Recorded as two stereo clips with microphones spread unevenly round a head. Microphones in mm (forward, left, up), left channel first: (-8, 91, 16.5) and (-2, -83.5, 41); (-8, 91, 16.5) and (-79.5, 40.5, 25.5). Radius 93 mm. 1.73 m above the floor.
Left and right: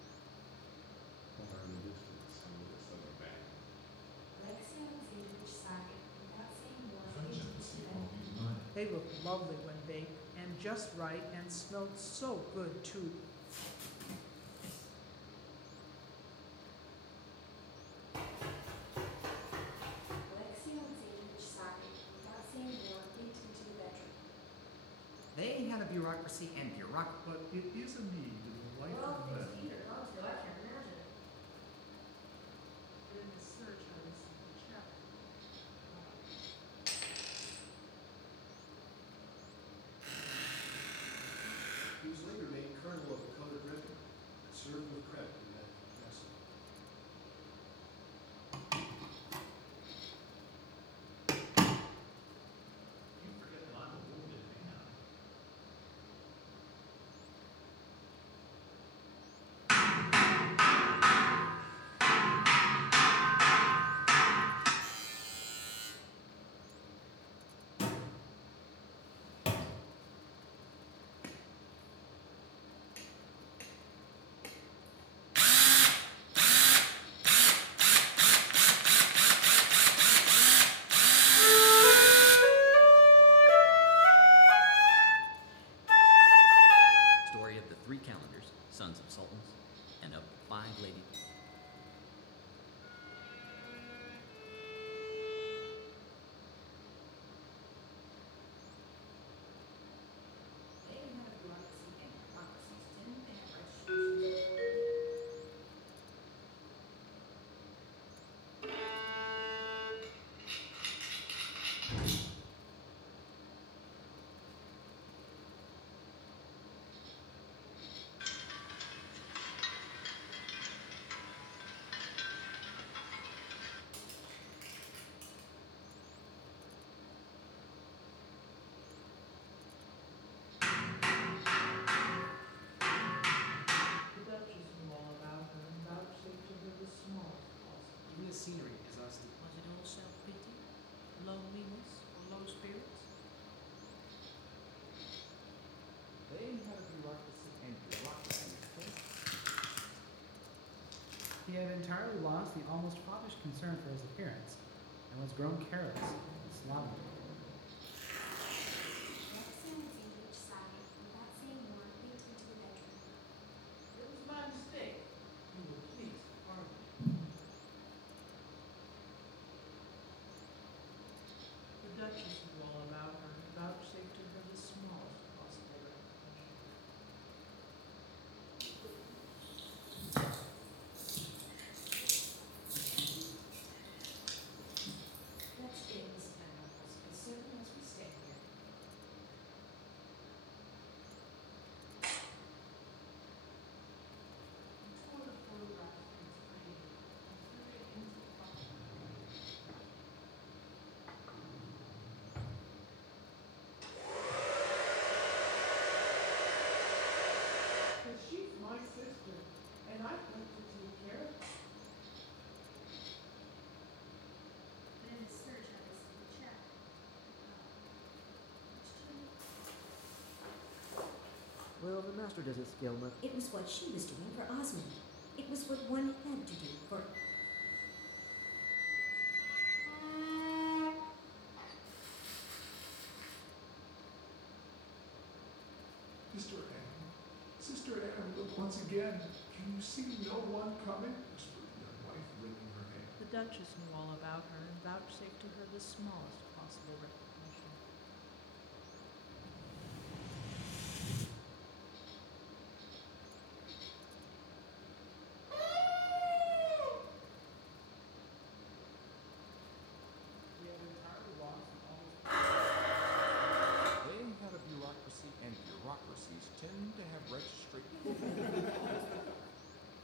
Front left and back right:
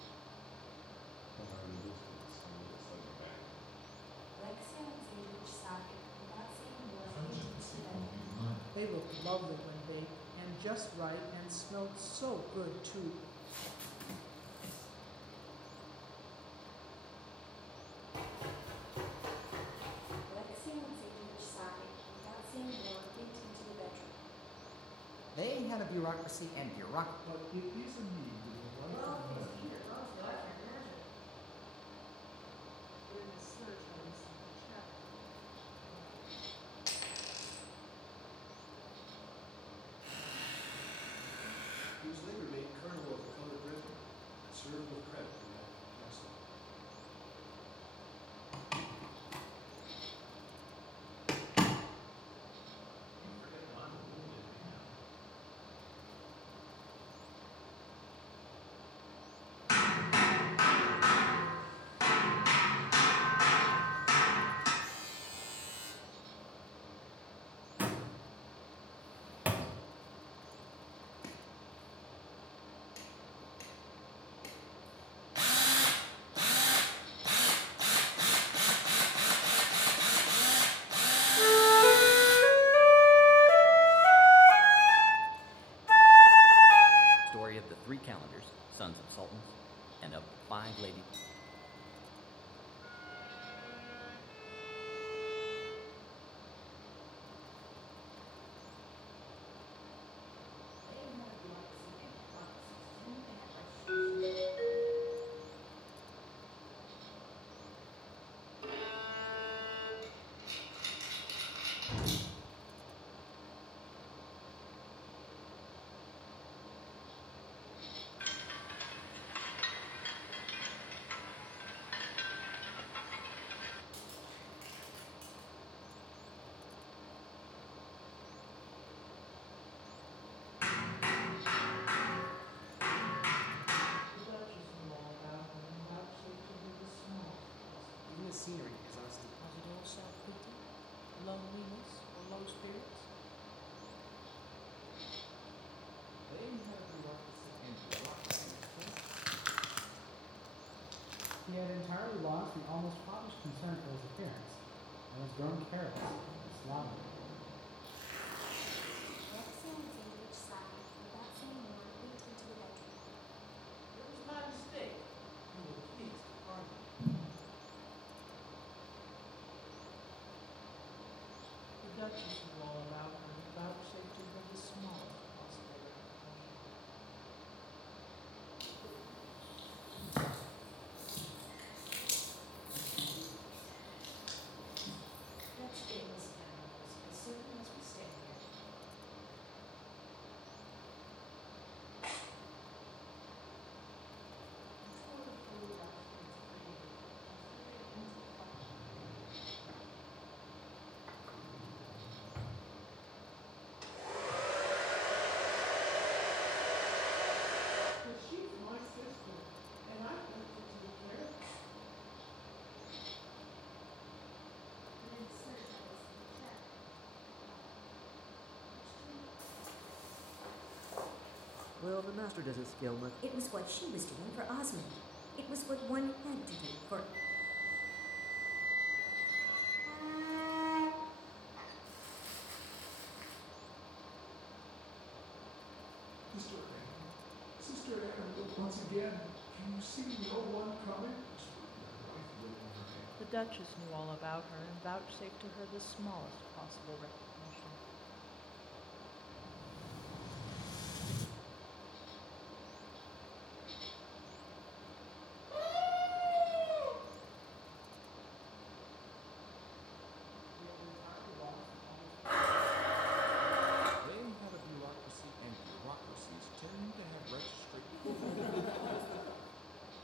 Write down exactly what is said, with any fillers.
They looked lovely when baked, and just right, and smelled so good too. They had a bureaucracy and bureaucracy. But it isn't me who would like well, to know. Well, Peter knows it. I can't imagine. We're in the search of this chapter. He was later made colonel of the colored regiment, and served with credit in that castle. Sons of Sultans, and of five ladies. Scenery is us. Was it all self-pity, loneliness, or low spirits? They had a bureaucracy and bureaucracy. He had entirely lost the almost father's concern for his appearance, and was grown careless and slovenly. It was my mistake. You will please pardon me. The Duchess knew all about her and vouchsafed to her the smallest possible recognition. Let's get Miss Candles as soon as we stay here. It's all the photographs it's created. It's very easy. And I'd like to take care of her. Then search I was in the check. Well, the master does it, Gilmer. It was what she was doing for Osmond. It was what one had to do for... Mister Anne, Sister Anne, look once again. Can you see no one coming? The Duchess knew all about her and vouchsafed to her the smallest possible recognition. They had a bureaucracy, and bureaucracies tend to have registration.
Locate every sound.
1.4 s a man speaking: 60° left, 1.3 m
4.3 s a woman speaking: 130° left, 5.5 m
7.0 s a man speaking: 150° left, 4.5 m
8.8 s a woman speaking: straight behind, 1.1 m
13.2 s tape being pulled: 110° left, 1.8 m
18.1 s running footsteps: 140° right, 2.5 m; by 20.2 s 150° right, 4 m
20.3 s a woman speaking: 105° left, 4.5 m
25.4 s a man speaking: 80° left, 1.0 m
27.2 s a man speaking: 100° right, 1.3 m
28.9 s a woman speaking: 130° right, 4.5 m
33.1 s a woman speaking: 80° left, 3.5 m
36.9 s a dropped coin: 65° left, 1.3 m
40.0 s a squeak: 115° right, 2 m
42.0 s a man speaking: 115° left, 3.5 m
48.5 s a door slam: 55° right, 0.6 m
53.2 s a man speaking: 135° right, 3.5 m
59.7 s hammering: 10° right, 1.1 m
64.8 s a buzzer: 45° right, 1.8 m
67.8 s a door slam: 155° left, 0.9 m
71.2 s chopping: 5° left, 1.2 m
75.3 s a drill: 80° right, 0.8 m
81.4 s a flute: 95° left, 1.1 m
87.3 s a man speaking: 105° left, 0.6 m
91.1 s a clink: 175° left, 3.5 m
92.8 s a violin: 145° left, 1.3 m
94.3 s a violin: 130° left, 0.5 m
100.8 s a man speaking: 90° right, 3 m
103.9 s a doorbell: 95° left, 2.5 m
108.6 s a violin: 135° right, 0.8 m
110.0 s breathing: 160° right, 2 m
111.9 s an explosion: 85° left, 3.5 m
118.2 s a chime: 105° left, 0.8 m
123.9 s crushing: 135° right, 2.5 m
130.6 s hammering: 15° right, 0.8 m
134.1 s a woman speaking: 165° right, 2.5 m
138.1 s a man speaking: 100° left, 1.4 m
139.4 s a woman speaking: 70° left, 1.0 m
146.3 s a man speaking: 150° right, 0.9 m
147.9 s tearing paper: 140° left, 0.9 m
151.5 s a man speaking: 110° right, 1.0 m
155.9 s a sliding door: 135° right, 1.9 m
157.8 s tearing paper: 135° right, 1.4 m
159.3 s a woman speaking: 90° left, 2.5 m
163.9 s a woman speaking: 130° left, 5 m
167.0 s a thud: 170° left, 3 m
171.8 s a woman speaking: 70° left, 1.4 m
178.6 s crushing: 40° right, 1.2 m
185.6 s a woman speaking: 130° left, 4 m
192.0 s tearing paper: 50° right, 0.8 m
194.8 s a woman speaking: 95° left, 4.5 m
198.5 s a drawer: 175° right, 0.8 m
203.8 s a hair dryer: 135° left, 5.5 m
208.0 s a woman speaking: 155° right, 1.7 m
211.4 s tearing paper: 45° right, 1.5 m
215.0 s a woman speaking: 50° right, 2.5 m
219.4 s footsteps: 100° left, 3.5 m; by 221.7 s 95° left, 5 m
221.8 s a man speaking: 165° left, 0.6 m
223.2 s a woman speaking: 150° left, 1.4 m
227.1 s a flute: 165° left, 4 m
229.9 s a shout: 155° left, 1.6 m
231.8 s crumpling: 155° left, 3 m
236.3 s a man speaking: 135° right, 2 m
243.2 s a woman speaking: 115° left, 0.7 m
249.3 s an explosion: 45° left, 0.6 m
255.5 s a scream: 50° right, 1.7 m
260.6 s a man speaking: 140° right, 1.7 m
262.2 s a blender: 105° left, 3.5 m
264.0 s a man speaking: 145° right, 0.5 m
267.9 s laughter: 40° left, 0.6 m